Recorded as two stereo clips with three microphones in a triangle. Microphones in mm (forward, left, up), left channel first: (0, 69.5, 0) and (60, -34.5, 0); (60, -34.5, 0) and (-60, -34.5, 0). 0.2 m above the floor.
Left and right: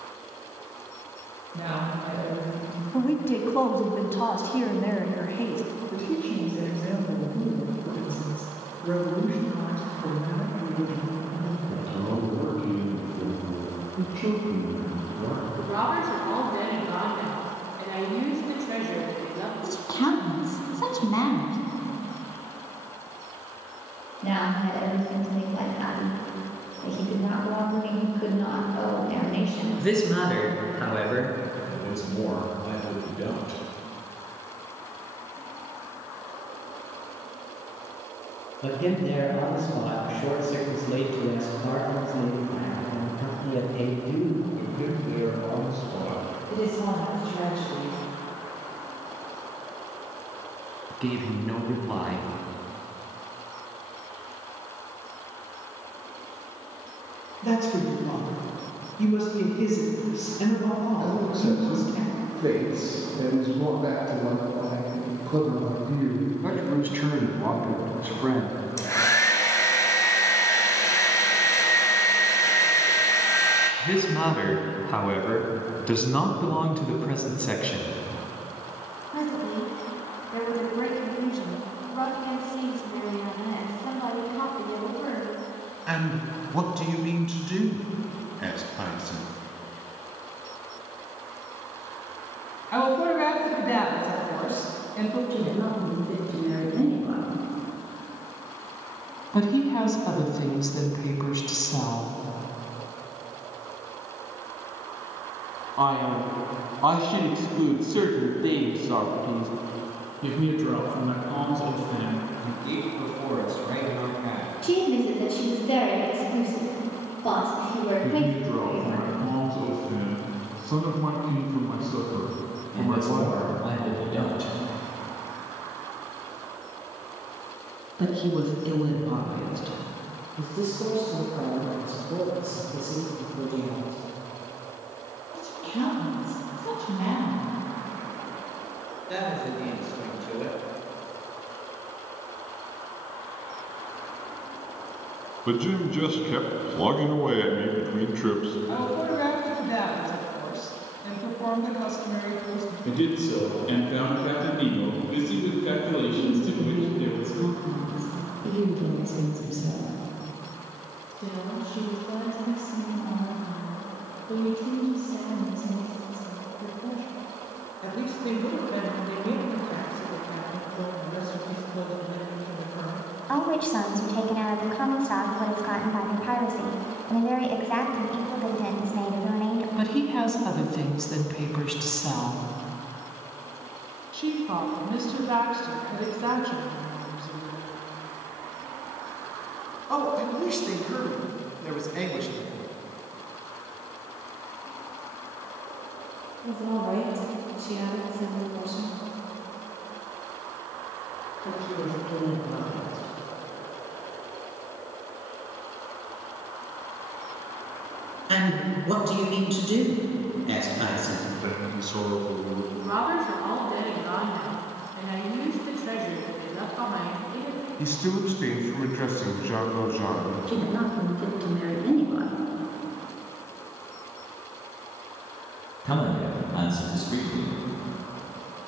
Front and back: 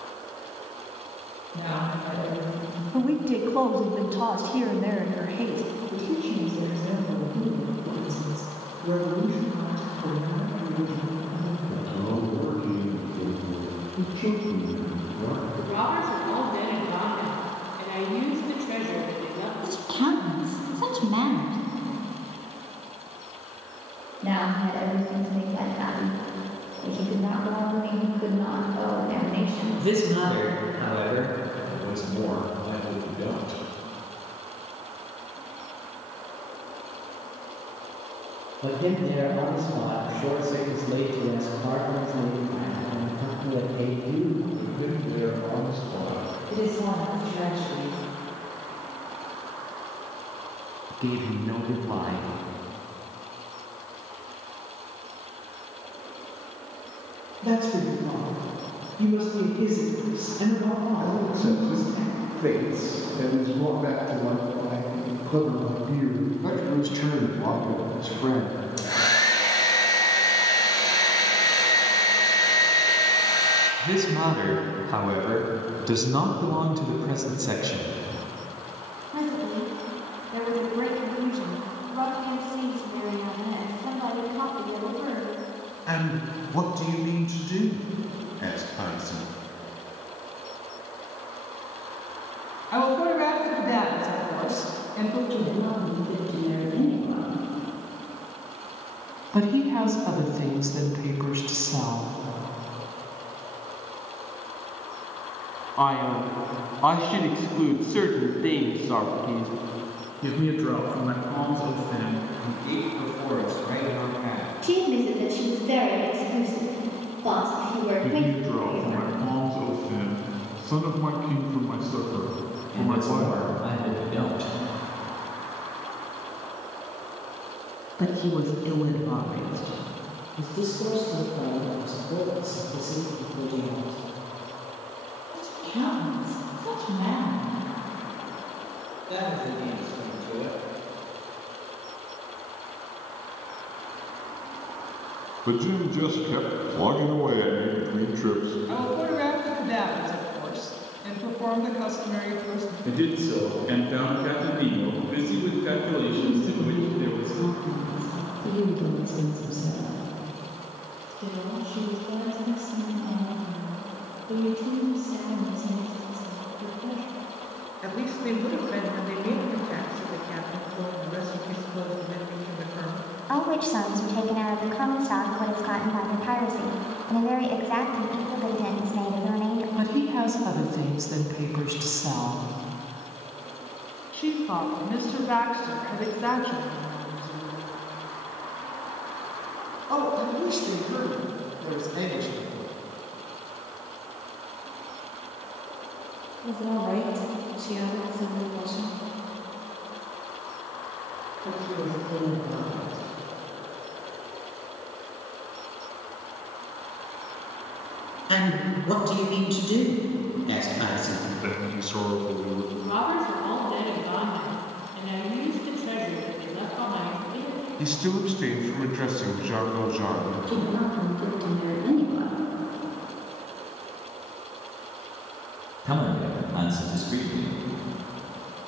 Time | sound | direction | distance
1.5 | a woman speaking | 30° right | 4 m
2.9 | a woman speaking | 140° left | 1.0 m
5.9 | a woman speaking | 165° right | 3 m
11.7 | a man speaking | 50° right | 3 m
15.6 | a woman speaking | straight ahead | 2.5 m
19.6 | a woman speaking | 165° left | 1.6 m
24.2 | a woman speaking | 105° left | 4 m
29.8 | a man speaking | 155° right | 2.5 m
31.6 | a man speaking | 55° left | 3.5 m
38.6 | a man speaking | 120° left | 4 m
44.5 | a man speaking | 50° right | 3 m
46.5 | a woman speaking | 80° left | 3 m
50.9 | a man speaking | 150° right | 1.1 m
57.4 | a woman speaking | 135° left | 4 m
61.0 | a man speaking | 110° right | 3.5 m
66.4 | a man speaking | 5° left | 1.7 m
68.8 | a hair dryer | 55° left | 1.0 m
73.8 | a man speaking | 170° right | 1.3 m
79.1 | a woman speaking | 150° left | 1.8 m
85.9 | a man speaking | 15° left | 1.0 m
92.7 | a woman speaking | 55° left | 1.4 m
95.3 | a woman speaking | 10° left | 3 m
99.3 | a woman speaking | 135° left | 1.4 m
105.8 | a man speaking | 75° right | 1.2 m
110.2 | a man speaking | 70° right | 1.9 m
112.4 | a man speaking | 45° right | 2.0 m
114.6 | a woman speaking | 160° left | 3.5 m
118.0 | a man speaking | 100° right | 1.3 m
122.7 | a man speaking | 80° left | 2.5 m
128.0 | a woman speaking | 60° right | 1.4 m
130.4 | a man speaking | 10° left | 1.9 m
135.3 | a woman speaking | 135° left | 5 m
139.1 | a woman speaking | 150° right | 3.5 m
145.5 | a man speaking | 140° right | 1.2 m
148.7 | a woman speaking | 90° left | 1.2 m
152.8 | a man speaking | 110° left | 3 m
156.2 | a woman speaking | 40° right | 2.5 m
161.1 | a woman speaking | 165° left | 3 m
167.8 | a woman speaking | 80° left | 2.5 m
173.3 | a woman speaking | 60° left | 1.3 m
179.8 | a woman speaking | 160° right | 1.5 m
184.1 | a woman speaking | 70° right | 1.3 m
189.9 | a man speaking | 155° right | 2.0 m
196.4 | a woman speaking | 85° right | 4.5 m
201.4 | a woman speaking | 120° left | 4.5 m
208.3 | a man speaking | 35° right | 2.5 m
211.4 | a man speaking | 100° right | 1.4 m
212.7 | a woman speaking | straight ahead | 2.5 m
217.8 | a man speaking | 115° left | 1.2 m
220.5 | a woman speaking | 140° right | 2.5 m
225.8 | a man speaking | 145° left | 2 m